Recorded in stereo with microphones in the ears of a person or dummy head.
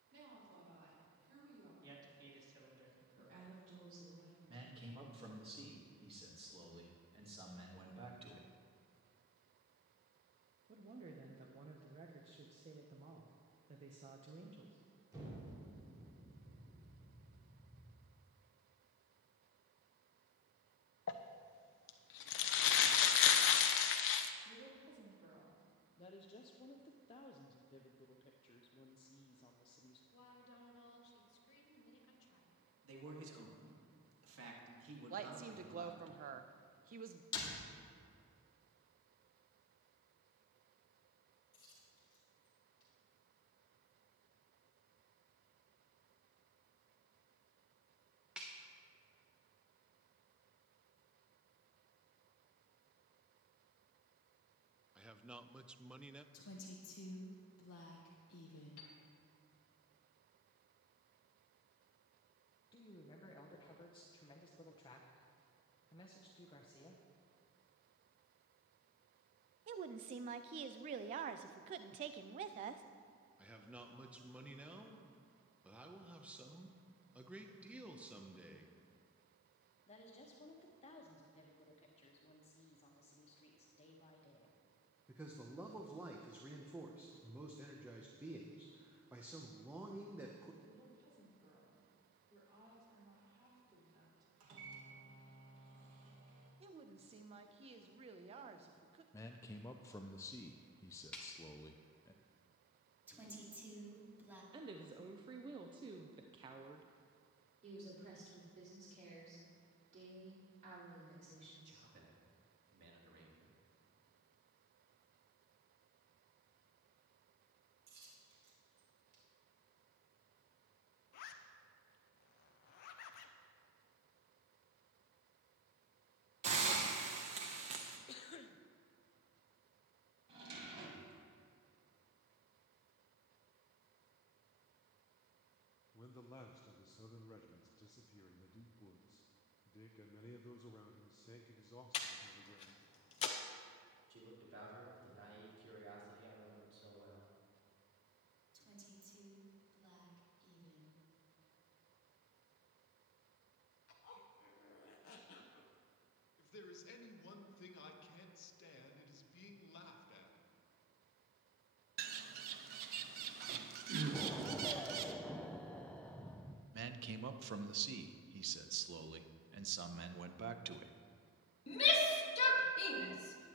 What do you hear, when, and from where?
0.1 s a woman speaking: 65° right (ahead or behind), 3.5 m; by 1.7 s 60° right (ahead or behind), 5 m
1.8 s a man speaking: 25° right (ahead or behind), 3.5 m
3.1 s a woman speaking: 50° right (ahead or behind), 5 m
4.5 s a man speaking: 30° right (ahead or behind), 1.6 m
10.7 s a man speaking: 35° right (ahead or behind), 0.9 m
15.1 s an explosion: 20° right (ahead or behind), 3.5 m
21.1 s crumpling: 70° left (ahead or behind), 0.7 m
24.4 s a woman speaking: 40° right (ahead or behind), 3 m
26.0 s a woman speaking: 30° left (ahead or behind), 0.7 m
30.1 s a woman speaking: 70° left (ahead or behind), 2.5 m
32.8 s a man speaking: 85° right, 1.9 m
35.1 s a woman speaking: 45° right (ahead or behind), 0.7 m
37.3 s a door slam: 25° left (ahead or behind), 2 m
41.5 s a dropped coin: 20° left (ahead or behind), 1.9 m
48.4 s a snare drum: 5° right (ahead or behind), 0.9 m
55.0 s a man speaking: 10° right (ahead or behind), 0.6 m
56.3 s a woman speaking: 85° left, 1.0 m
58.8 s a piano: 75° left (ahead or behind), 2.5 m
62.7 s a man speaking: 30° left (ahead or behind), 0.9 m
69.7 s a woman speaking: 35° right (ahead or behind), 0.5 m
73.4 s a man speaking: 10° right (ahead or behind), 0.8 m
79.9 s a woman speaking: 35° left (ahead or behind), 1.3 m
85.1 s a man speaking: 10° right (ahead or behind), 0.8 m
90.6 s a woman speaking: 25° right (ahead or behind), 5 m
94.4 s a microwave: 75° right (ahead or behind), 2.0 m
96.6 s a woman speaking: 35° right (ahead or behind), 0.8 m
99.1 s a man speaking: 15° left (ahead or behind), 0.5 m
101.1 s a snare drum: 5° left (ahead or behind), 1.3 m
103.1 s a woman speaking: 10° right (ahead or behind), 3 m
104.5 s a woman speaking: 30° right (ahead or behind), 0.6 m
107.6 s a woman speaking: 40° right (ahead or behind), 4.5 m
111.7 s a man speaking: 60° right (ahead or behind), 3 m
117.9 s a dropped coin: 55° right (ahead or behind), 2.5 m
121.1 s a zipper: 55° left (ahead or behind), 0.7 m
126.4 s a hiss: 35° right (ahead or behind), 0.9 m
128.1 s a cough: 35° left (ahead or behind), 0.6 m
130.3 s a drawer: 35° right (ahead or behind), 3 m
135.9 s a man speaking: 20° left (ahead or behind), 0.6 m
141.9 s breathing: 35° left (ahead or behind), 0.6 m
144.1 s a man speaking: 85° right, 4.5 m
148.5 s a woman speaking: 25° right (ahead or behind), 3.5 m
153.9 s a zipper: 50° left (ahead or behind), 1.0 m
156.4 s a man speaking: 65° left (ahead or behind), 1.3 m
162.0 s a bird: 55° right (ahead or behind), 0.7 m
164.1 s an explosion: 5° left (ahead or behind), 0.6 m
166.7 s a man speaking: 65° right (ahead or behind), 0.8 m
171.7 s a shout: 35° left (ahead or behind), 1.9 m